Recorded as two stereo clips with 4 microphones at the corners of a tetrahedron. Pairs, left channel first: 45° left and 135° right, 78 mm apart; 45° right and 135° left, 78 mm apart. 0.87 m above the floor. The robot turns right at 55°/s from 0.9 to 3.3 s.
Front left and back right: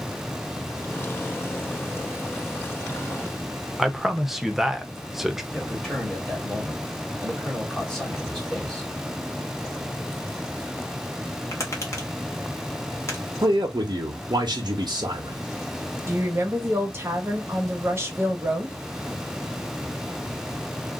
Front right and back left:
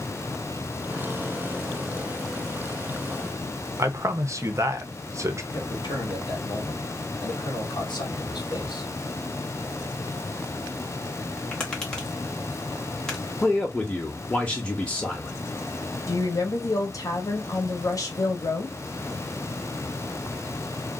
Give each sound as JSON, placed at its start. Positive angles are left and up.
{"t": 3.8, "sound": "a man speaking", "azimuth_deg": 140, "distance_m": 0.5}
{"t": 5.5, "sound": "a man speaking", "azimuth_deg": -35, "distance_m": 1.2}
{"t": 11.5, "sound": "tapping", "azimuth_deg": 30, "distance_m": 1.1}
{"t": 13.4, "sound": "a man speaking", "azimuth_deg": -120, "distance_m": 0.7}
{"t": 16.1, "sound": "a woman speaking", "azimuth_deg": -80, "distance_m": 1.0}